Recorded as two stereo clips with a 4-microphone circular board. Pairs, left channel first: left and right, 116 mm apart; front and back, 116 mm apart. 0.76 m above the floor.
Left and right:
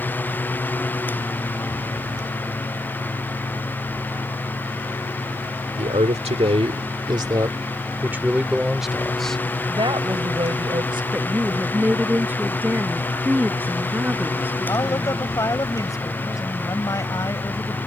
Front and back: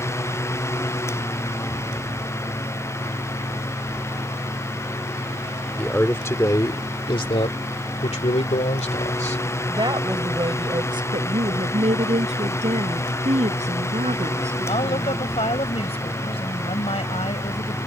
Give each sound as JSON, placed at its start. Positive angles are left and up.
{"t": 5.8, "sound": "a man speaking", "azimuth_deg": -80}
{"t": 9.7, "sound": "a woman speaking", "azimuth_deg": -135}
{"t": 11.1, "sound": "a woman speaking", "azimuth_deg": -165}
{"t": 14.7, "sound": "a woman speaking", "azimuth_deg": 30}